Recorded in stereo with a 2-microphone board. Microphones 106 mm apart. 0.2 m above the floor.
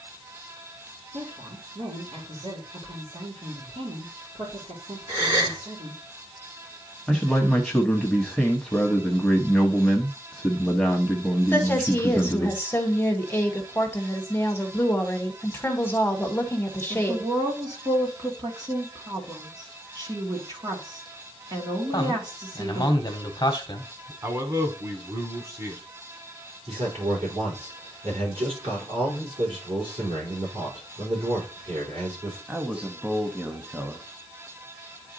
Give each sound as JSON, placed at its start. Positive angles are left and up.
{"t": 1.1, "sound": "a woman speaking", "side_deg": -70, "distance_m": 3.0}
{"t": 5.1, "sound": "a gasp", "side_deg": -40, "distance_m": 3.0}
{"t": 7.1, "sound": "a man speaking", "side_deg": 5, "distance_m": 1.0}
{"t": 11.5, "sound": "a woman speaking", "side_deg": 20, "distance_m": 1.1}
{"t": 16.9, "sound": "a woman speaking", "side_deg": -40, "distance_m": 2.0}
{"t": 21.9, "sound": "a man speaking", "side_deg": 40, "distance_m": 1.3}
{"t": 24.2, "sound": "a man speaking", "side_deg": -30, "distance_m": 1.5}
{"t": 26.7, "sound": "a man speaking", "side_deg": -60, "distance_m": 4.5}
{"t": 32.5, "sound": "a man speaking", "side_deg": -15, "distance_m": 1.0}